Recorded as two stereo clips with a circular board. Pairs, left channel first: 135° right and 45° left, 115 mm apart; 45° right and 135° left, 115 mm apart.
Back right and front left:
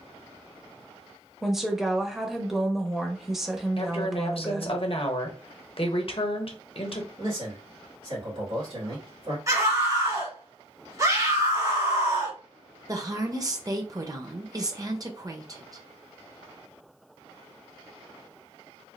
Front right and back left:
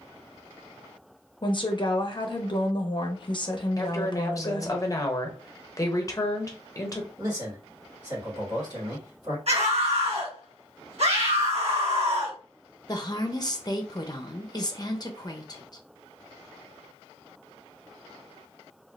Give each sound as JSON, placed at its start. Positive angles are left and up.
{"t": 1.4, "sound": "a woman speaking", "azimuth_deg": -40, "distance_m": 0.7}
{"t": 3.8, "sound": "a woman speaking", "azimuth_deg": -105, "distance_m": 0.8}
{"t": 7.2, "sound": "a man speaking", "azimuth_deg": 80, "distance_m": 2.0}
{"t": 9.5, "sound": "a scream", "azimuth_deg": 105, "distance_m": 1.5}
{"t": 12.9, "sound": "a woman speaking", "azimuth_deg": 0, "distance_m": 0.7}